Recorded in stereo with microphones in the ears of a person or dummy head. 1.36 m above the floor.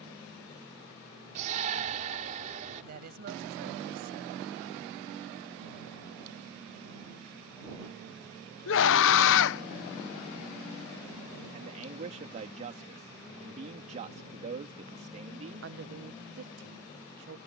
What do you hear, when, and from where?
1.4 s a shout: 40° right (ahead or behind)
2.9 s a woman speaking: 50° right (ahead or behind)
8.7 s a scream: 70° left (ahead or behind)
11.5 s a man speaking: 40° right (ahead or behind)
15.6 s a woman speaking: 60° right (ahead or behind)